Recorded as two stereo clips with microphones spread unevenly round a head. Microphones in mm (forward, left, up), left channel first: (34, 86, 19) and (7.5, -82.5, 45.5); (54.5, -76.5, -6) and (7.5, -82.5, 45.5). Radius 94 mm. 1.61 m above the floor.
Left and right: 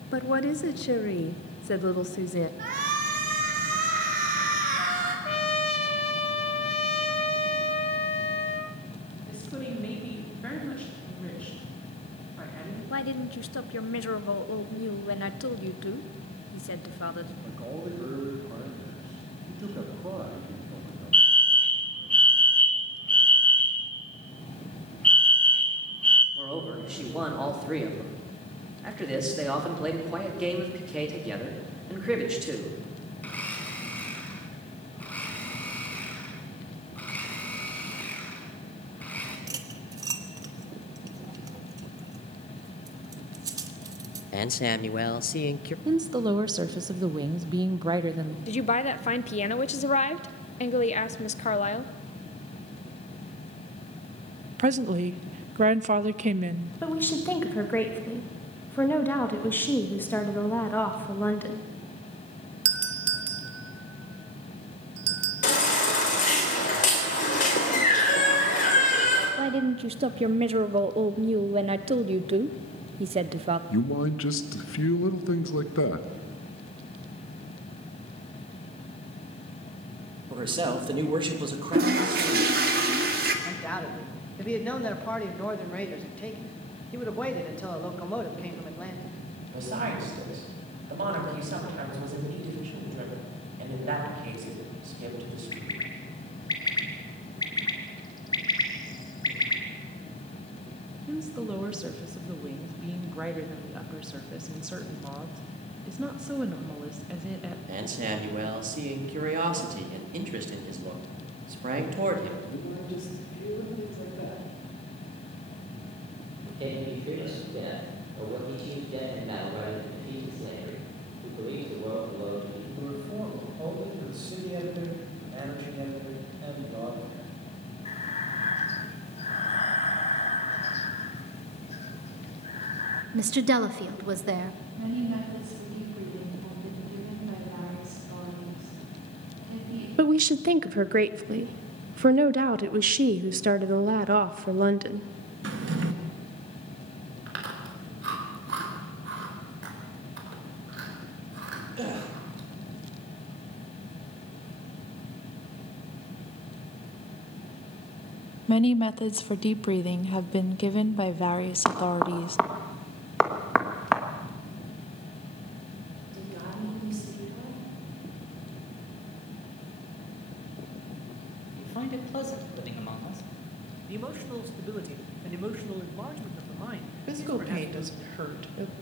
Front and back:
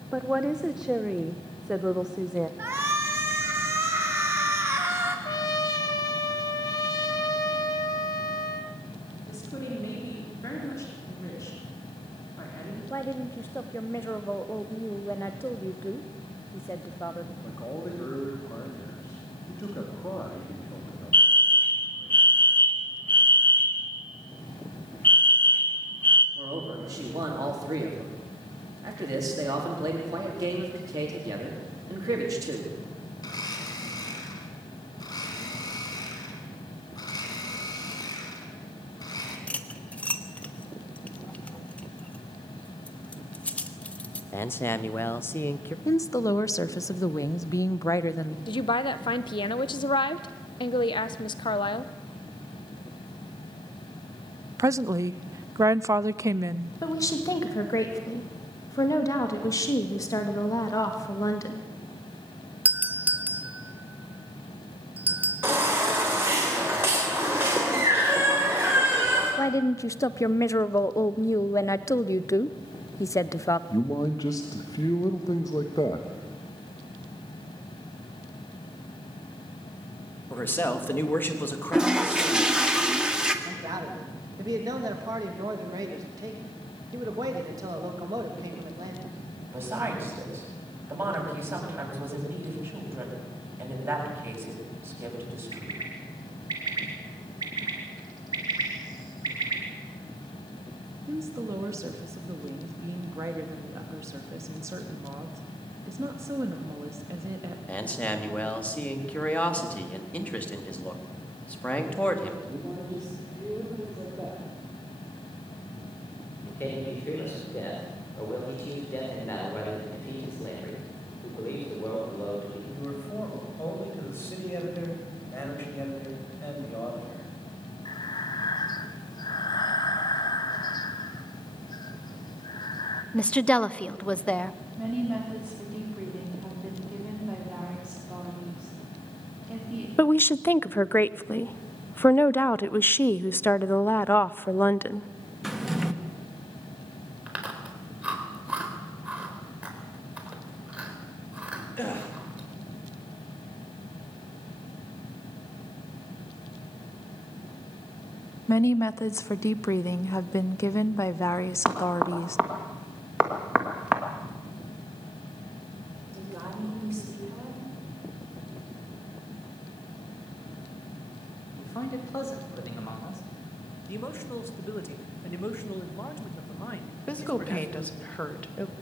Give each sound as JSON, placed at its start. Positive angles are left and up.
{"t": 0.1, "sound": "a woman speaking", "azimuth_deg": 115, "distance_m": 1.1}
{"t": 2.6, "sound": "a shout", "azimuth_deg": -145, "distance_m": 4.5}
{"t": 5.2, "sound": "a trumpet", "azimuth_deg": 100, "distance_m": 1.1}
{"t": 9.3, "sound": "a woman speaking", "azimuth_deg": 0, "distance_m": 5.0}
{"t": 12.9, "sound": "a woman speaking", "azimuth_deg": 90, "distance_m": 1.1}
{"t": 17.4, "sound": "a man speaking", "azimuth_deg": -30, "distance_m": 3.5}
{"t": 21.1, "sound": "a fire alarm", "azimuth_deg": 0, "distance_m": 2.0}
{"t": 26.4, "sound": "a man speaking", "azimuth_deg": 175, "distance_m": 4.0}
{"t": 33.2, "sound": "a blender", "azimuth_deg": -5, "distance_m": 3.5}
{"t": 39.5, "sound": "cutlery clinking", "azimuth_deg": -140, "distance_m": 1.0}
{"t": 44.3, "sound": "a man speaking", "azimuth_deg": 45, "distance_m": 0.6}
{"t": 45.9, "sound": "a woman speaking", "azimuth_deg": -35, "distance_m": 1.1}
{"t": 48.5, "sound": "a woman speaking", "azimuth_deg": 30, "distance_m": 0.7}
{"t": 54.6, "sound": "a woman speaking", "azimuth_deg": -155, "distance_m": 0.5}
{"t": 56.8, "sound": "a woman speaking", "azimuth_deg": 0, "distance_m": 2.5}
{"t": 62.6, "sound": "a doorbell", "azimuth_deg": -130, "distance_m": 1.1}
{"t": 65.4, "sound": "a baby crying", "azimuth_deg": 130, "distance_m": 3.5}
{"t": 69.4, "sound": "a woman speaking", "azimuth_deg": -55, "distance_m": 0.6}
{"t": 73.7, "sound": "a man speaking", "azimuth_deg": 75, "distance_m": 1.4}
{"t": 80.3, "sound": "a man speaking", "azimuth_deg": -35, "distance_m": 3.0}
{"t": 81.7, "sound": "a toilet flushing", "azimuth_deg": -135, "distance_m": 1.9}
{"t": 83.5, "sound": "a man speaking", "azimuth_deg": 165, "distance_m": 2.5}
{"t": 89.5, "sound": "a woman speaking", "azimuth_deg": -145, "distance_m": 8.0}
{"t": 95.5, "sound": "a bird", "azimuth_deg": 150, "distance_m": 1.8}
{"t": 101.1, "sound": "a woman speaking", "azimuth_deg": 175, "distance_m": 2.5}
{"t": 107.7, "sound": "a man speaking", "azimuth_deg": -55, "distance_m": 3.5}
{"t": 112.5, "sound": "a man speaking", "azimuth_deg": 105, "distance_m": 5.0}
{"t": 116.5, "sound": "a man speaking", "azimuth_deg": -40, "distance_m": 5.0}
{"t": 122.7, "sound": "a man speaking", "azimuth_deg": -35, "distance_m": 9.0}
{"t": 127.8, "sound": "breathing", "azimuth_deg": 25, "distance_m": 0.8}
{"t": 133.1, "sound": "a woman speaking", "azimuth_deg": -75, "distance_m": 0.8}
{"t": 134.8, "sound": "a woman speaking", "azimuth_deg": -110, "distance_m": 4.0}
{"t": 140.0, "sound": "a woman speaking", "azimuth_deg": -80, "distance_m": 0.6}
{"t": 145.4, "sound": "a drawer", "azimuth_deg": -115, "distance_m": 1.7}
{"t": 147.3, "sound": "chewing", "azimuth_deg": -130, "distance_m": 4.0}
{"t": 151.8, "sound": "a gasp", "azimuth_deg": -40, "distance_m": 3.5}
{"t": 158.5, "sound": "a woman speaking", "azimuth_deg": 20, "distance_m": 0.6}
{"t": 161.7, "sound": "knocking", "azimuth_deg": 175, "distance_m": 1.3}
{"t": 166.1, "sound": "a woman speaking", "azimuth_deg": -145, "distance_m": 8.5}
{"t": 171.6, "sound": "a man speaking", "azimuth_deg": 30, "distance_m": 3.0}
{"t": 173.9, "sound": "a man speaking", "azimuth_deg": -20, "distance_m": 2.5}
{"t": 177.1, "sound": "a woman speaking", "azimuth_deg": -55, "distance_m": 2.5}